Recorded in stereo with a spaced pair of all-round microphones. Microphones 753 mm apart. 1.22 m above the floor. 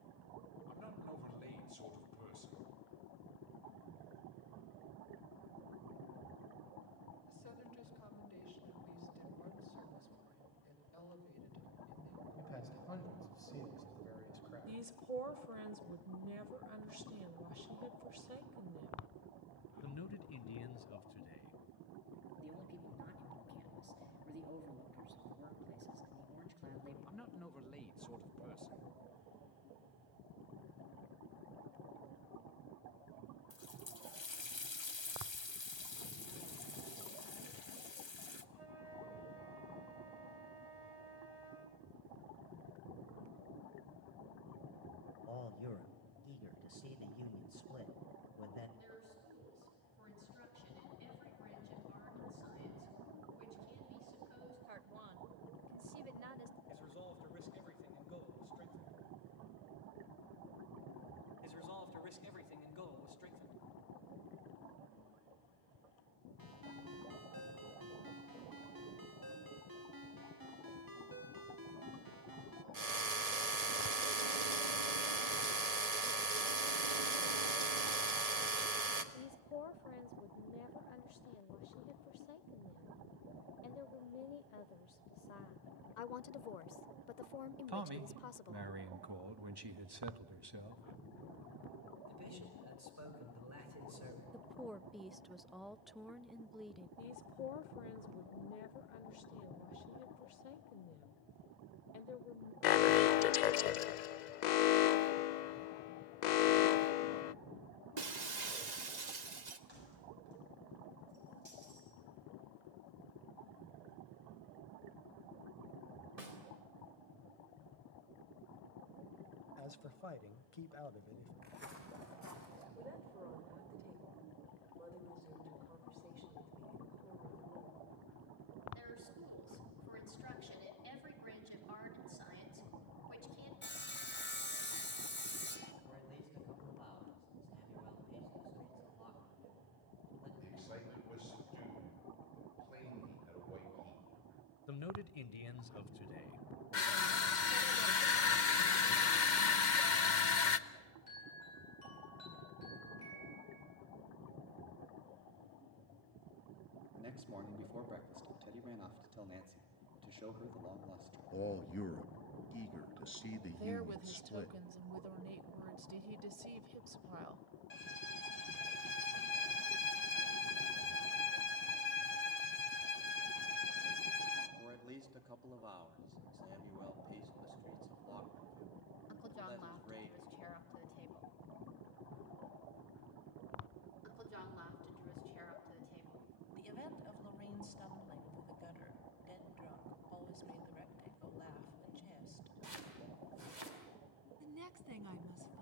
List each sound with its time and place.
0.7 s a man speaking: 55° right (ahead or behind), 3.5 m
7.3 s a woman speaking: 30° left (ahead or behind), 4 m
12.4 s a man speaking: 5° left (ahead or behind), 5.5 m
14.7 s a woman speaking: 55° right (ahead or behind), 1.6 m
19.8 s a man speaking: 35° left (ahead or behind), 0.6 m
22.4 s a man speaking: 15° right (ahead or behind), 2.5 m
27.1 s a man speaking: centre (ahead or behind), 1.3 m
33.5 s a running tap: 40° left (ahead or behind), 1.0 m
38.5 s a flute: 60° right (ahead or behind), 3.5 m
45.3 s a man speaking: 50° left (ahead or behind), 1.1 m
48.8 s a woman speaking: 20° right (ahead or behind), 9.5 m
54.7 s a woman speaking: 55° right (ahead or behind), 0.9 m
56.7 s a man speaking: 15° left (ahead or behind), 4.5 m
61.4 s a man speaking: 35° left (ahead or behind), 3.5 m
66.4 s a ringtone: 30° right (ahead or behind), 1.9 m
72.7 s a drill: 55° right (ahead or behind), 1.6 m
79.1 s a woman speaking: 65° left (ahead or behind), 0.7 m
86.0 s a woman speaking: 80° left, 0.7 m
87.7 s a man speaking: 35° right (ahead or behind), 1.3 m
92.1 s a man speaking: 20° right (ahead or behind), 5.5 m
94.3 s a woman speaking: centre (ahead or behind), 0.6 m
97.0 s a woman speaking: 80° left, 0.7 m
102.6 s an alarm: 75° left (ahead or behind), 0.5 m
108.0 s breaking glass: 65° right (ahead or behind), 1.4 m
109.7 s keys jangling: 55° right (ahead or behind), 6.5 m
116.2 s a snare drum: 55° right (ahead or behind), 4 m
119.6 s a man speaking: 45° left (ahead or behind), 1.1 m
121.4 s footsteps: 10° right (ahead or behind), 4 m; by 122.7 s 30° right (ahead or behind), 4 m
122.8 s a woman speaking: 85° right, 5 m
128.7 s a woman speaking: 30° right (ahead or behind), 4 m
133.6 s sawing: 15° left (ahead or behind), 1.4 m
135.8 s a man speaking: centre (ahead or behind), 7 m
140.4 s a man speaking: 80° right, 6.5 m
144.7 s a man speaking: 55° left (ahead or behind), 0.9 m
146.7 s crushing: 80° left, 1.1 m
150.7 s a chime: 70° right (ahead or behind), 9.5 m
157.0 s a man speaking: 5° right (ahead or behind), 3 m
161.3 s a man speaking: 15° left (ahead or behind), 1.2 m
163.5 s a woman speaking: 55° right (ahead or behind), 0.9 m
167.7 s a violin: 55° left (ahead or behind), 1.7 m
174.6 s a man speaking: 5° right (ahead or behind), 1.9 m
179.1 s a woman speaking: 55° left (ahead or behind), 1.8 m
184.0 s a woman speaking: 70° right (ahead or behind), 4 m
186.5 s a woman speaking: 50° left (ahead or behind), 3 m
192.6 s chopping: 75° right (ahead or behind), 4 m
194.4 s a woman speaking: 25° right (ahead or behind), 0.8 m